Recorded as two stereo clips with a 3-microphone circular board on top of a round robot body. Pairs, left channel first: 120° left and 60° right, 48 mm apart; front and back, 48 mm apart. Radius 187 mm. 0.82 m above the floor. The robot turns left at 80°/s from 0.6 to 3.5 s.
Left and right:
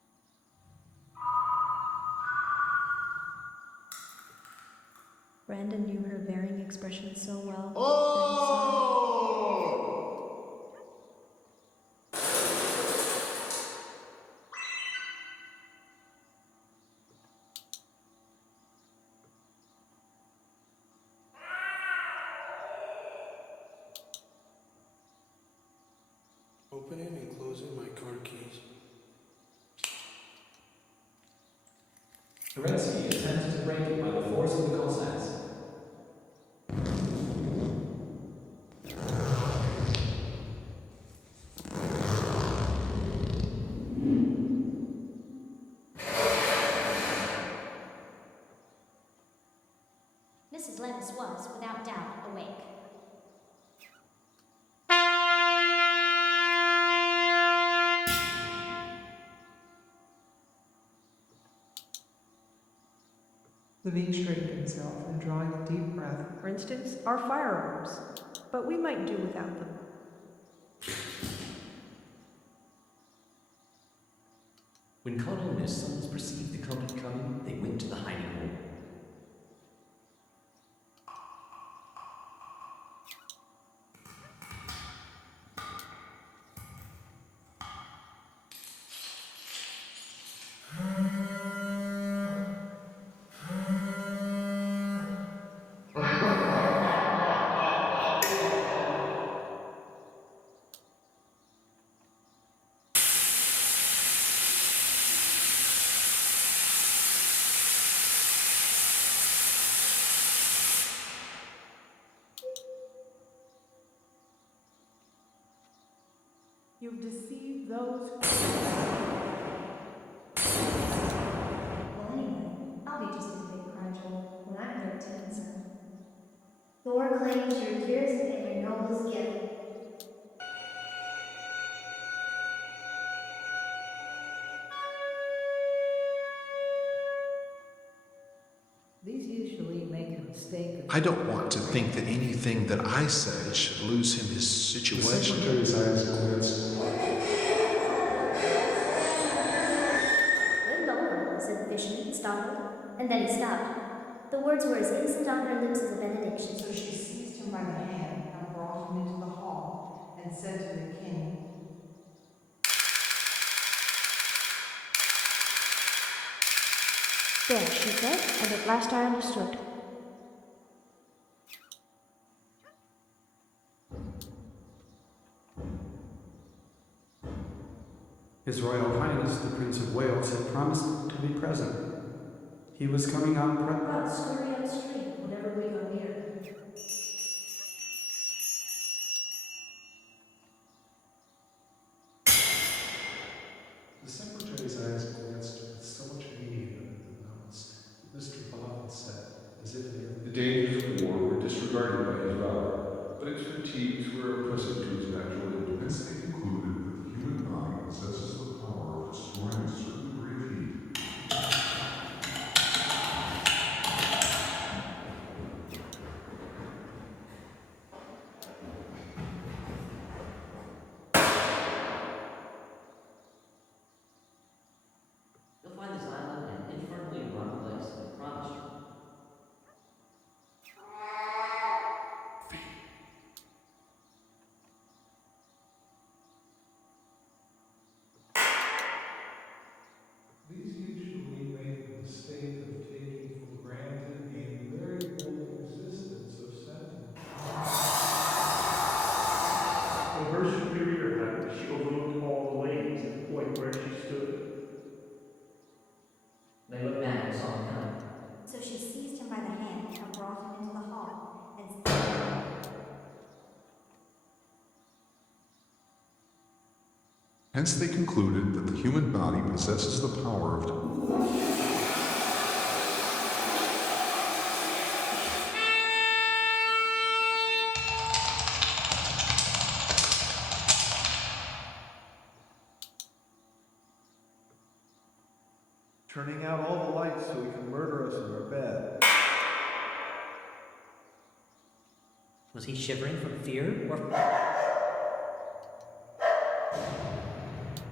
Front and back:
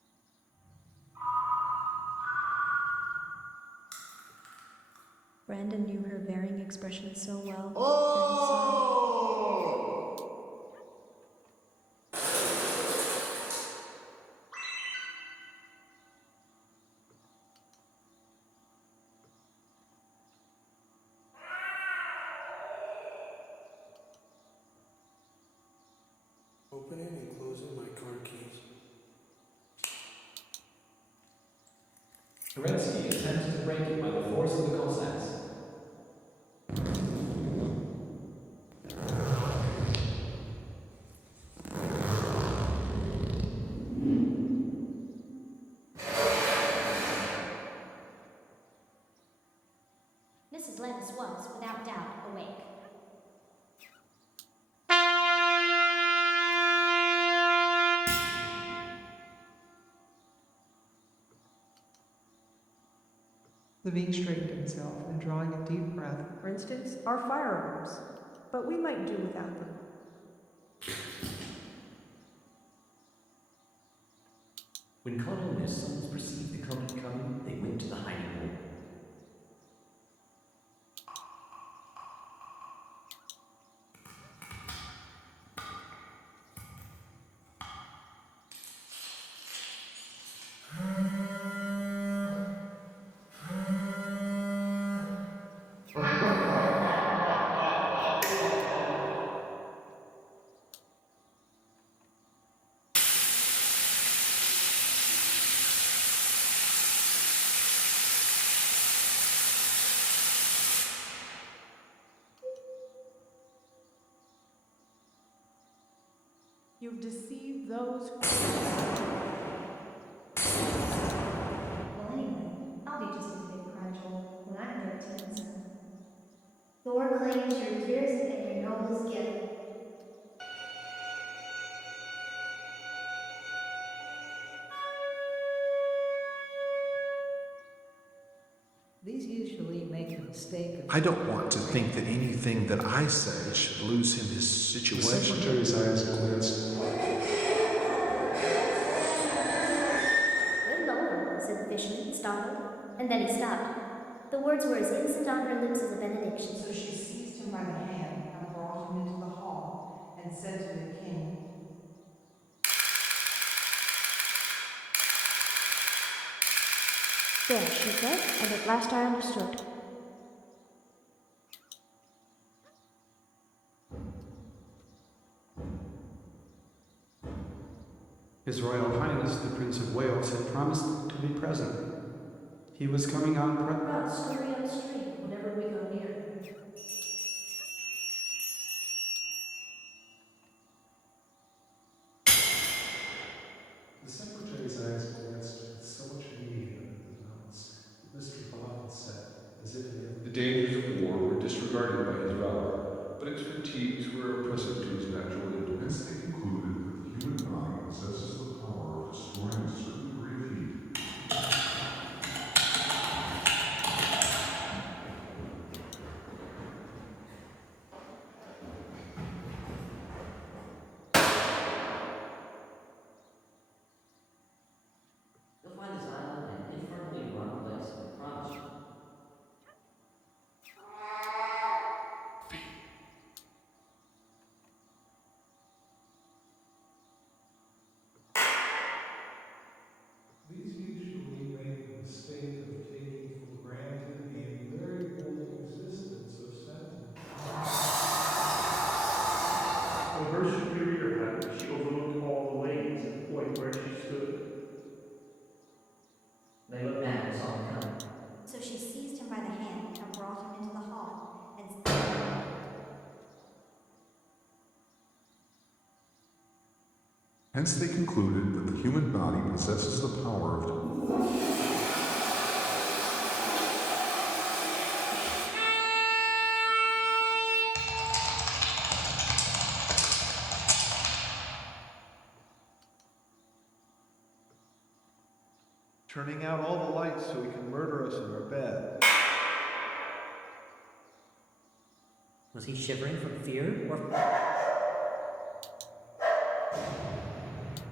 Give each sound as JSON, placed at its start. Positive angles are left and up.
{"t": 1.1, "sound": "a ringtone", "azimuth_deg": -140, "distance_m": 1.6}
{"t": 3.9, "sound": "chewing", "azimuth_deg": 75, "distance_m": 1.4}
{"t": 5.5, "sound": "a woman speaking", "azimuth_deg": -110, "distance_m": 0.6}
{"t": 7.8, "sound": "a shout", "azimuth_deg": -170, "distance_m": 0.7}
{"t": 12.1, "sound": "a bird", "azimuth_deg": 140, "distance_m": 1.2}
{"t": 14.5, "sound": "a ringtone", "azimuth_deg": 85, "distance_m": 1.4}
{"t": 21.3, "sound": "a cat meowing", "azimuth_deg": 25, "distance_m": 0.8}
{"t": 26.7, "sound": "keys jangling", "azimuth_deg": 10, "distance_m": 0.6}
{"t": 32.6, "sound": "a man speaking", "azimuth_deg": -50, "distance_m": 1.8}
{"t": 36.7, "sound": "a zipper", "azimuth_deg": 180, "distance_m": 0.8}
{"t": 43.6, "sound": "a whoosh", "azimuth_deg": -15, "distance_m": 1.8}
{"t": 46.0, "sound": "a sliding door", "azimuth_deg": 170, "distance_m": 1.0}
{"t": 50.5, "sound": "a woman speaking", "azimuth_deg": -130, "distance_m": 1.0}
{"t": 54.9, "sound": "a trumpet", "azimuth_deg": 130, "distance_m": 0.9}
{"t": 58.1, "sound": "a clunk", "azimuth_deg": -150, "distance_m": 0.5}
{"t": 63.8, "sound": "a woman speaking", "azimuth_deg": -70, "distance_m": 0.8}
{"t": 66.4, "sound": "a woman speaking", "azimuth_deg": 0, "distance_m": 0.5}
{"t": 70.8, "sound": "a crack", "azimuth_deg": -60, "distance_m": 0.5}
{"t": 75.0, "sound": "a man speaking", "azimuth_deg": 30, "distance_m": 1.1}
{"t": 81.1, "sound": "a rattle", "azimuth_deg": 110, "distance_m": 1.9}
{"t": 83.9, "sound": "chopping", "azimuth_deg": -50, "distance_m": 0.6}
{"t": 88.5, "sound": "keys jangling", "azimuth_deg": -155, "distance_m": 0.9}
{"t": 90.6, "sound": "a phone buzzing", "azimuth_deg": 65, "distance_m": 1.5}
{"t": 96.0, "sound": "laughter", "azimuth_deg": 175, "distance_m": 0.8}
{"t": 98.2, "sound": "dishes clattering", "azimuth_deg": 95, "distance_m": 0.6}
{"t": 103.0, "sound": "frying", "azimuth_deg": -55, "distance_m": 0.8}
{"t": 112.4, "sound": "a cowbell", "azimuth_deg": 70, "distance_m": 1.1}
{"t": 116.8, "sound": "a woman speaking", "azimuth_deg": -85, "distance_m": 0.6}
{"t": 118.2, "sound": "an explosion", "azimuth_deg": -25, "distance_m": 0.6}
{"t": 122.0, "sound": "a woman speaking", "azimuth_deg": 125, "distance_m": 1.4}
{"t": 126.8, "sound": "a woman speaking", "azimuth_deg": 90, "distance_m": 1.8}
{"t": 130.4, "sound": "a violin", "azimuth_deg": 85, "distance_m": 0.7}
{"t": 134.7, "sound": "a flute", "azimuth_deg": 50, "distance_m": 1.0}
{"t": 139.0, "sound": "a man speaking", "azimuth_deg": -85, "distance_m": 0.9}
{"t": 140.9, "sound": "a man speaking", "azimuth_deg": -150, "distance_m": 0.6}
{"t": 144.9, "sound": "a man speaking", "azimuth_deg": 115, "distance_m": 1.1}
{"t": 146.6, "sound": "a squeak", "azimuth_deg": 125, "distance_m": 1.1}
{"t": 150.7, "sound": "a woman speaking", "azimuth_deg": -45, "distance_m": 0.9}
{"t": 156.5, "sound": "a woman speaking", "azimuth_deg": 60, "distance_m": 2.0}
{"t": 162.6, "sound": "a camera shutter", "azimuth_deg": -170, "distance_m": 1.0}
{"t": 167.5, "sound": "a woman speaking", "azimuth_deg": -25, "distance_m": 0.5}
{"t": 173.9, "sound": "a thud", "azimuth_deg": -40, "distance_m": 2.0}
{"t": 178.5, "sound": "a man speaking", "azimuth_deg": 125, "distance_m": 0.9}
{"t": 183.8, "sound": "a woman speaking", "azimuth_deg": 115, "distance_m": 1.5}
{"t": 186.8, "sound": "a bell", "azimuth_deg": 55, "distance_m": 1.3}
{"t": 192.3, "sound": "breaking glass", "azimuth_deg": -75, "distance_m": 0.7}
{"t": 194.0, "sound": "a man speaking", "azimuth_deg": 25, "distance_m": 1.5}
{"t": 200.2, "sound": "a man speaking", "azimuth_deg": -105, "distance_m": 1.5}
{"t": 205.8, "sound": "a man speaking", "azimuth_deg": 140, "distance_m": 2.0}
{"t": 210.9, "sound": "typing on a keyboard", "azimuth_deg": -145, "distance_m": 0.9}
{"t": 214.7, "sound": "footsteps", "azimuth_deg": -55, "distance_m": 0.8}
{"t": 221.1, "sound": "a gunshot", "azimuth_deg": -80, "distance_m": 0.8}
{"t": 225.6, "sound": "a man speaking", "azimuth_deg": 10, "distance_m": 1.9}
{"t": 230.8, "sound": "a cat meowing", "azimuth_deg": 160, "distance_m": 1.5}
{"t": 232.4, "sound": "whispering", "azimuth_deg": -65, "distance_m": 0.6}
{"t": 238.3, "sound": "a clap", "azimuth_deg": -25, "distance_m": 0.9}
{"t": 240.4, "sound": "a man speaking", "azimuth_deg": 0, "distance_m": 2.5}
{"t": 247.2, "sound": "a sliding door", "azimuth_deg": 80, "distance_m": 1.4}
{"t": 250.1, "sound": "a man speaking", "azimuth_deg": -15, "distance_m": 1.3}
{"t": 256.7, "sound": "a man speaking", "azimuth_deg": -150, "distance_m": 1.8}
{"t": 258.5, "sound": "a woman speaking", "azimuth_deg": 95, "distance_m": 1.2}
{"t": 261.9, "sound": "a door slam", "azimuth_deg": 80, "distance_m": 2.0}
{"t": 267.5, "sound": "a man speaking", "azimuth_deg": 25, "distance_m": 0.7}
{"t": 270.8, "sound": "a toilet flushing", "azimuth_deg": 140, "distance_m": 0.6}
{"t": 275.5, "sound": "a violin", "azimuth_deg": -150, "distance_m": 1.1}
{"t": 277.8, "sound": "typing on a keyboard", "azimuth_deg": 10, "distance_m": 0.9}
{"t": 286.1, "sound": "a man speaking", "azimuth_deg": -75, "distance_m": 0.7}
{"t": 289.0, "sound": "a clap", "azimuth_deg": 70, "distance_m": 2.0}
{"t": 292.5, "sound": "a man speaking", "azimuth_deg": -160, "distance_m": 0.7}
{"t": 294.1, "sound": "a dog barking", "azimuth_deg": 5, "distance_m": 1.8}
{"t": 296.7, "sound": "an explosion", "azimuth_deg": 160, "distance_m": 1.2}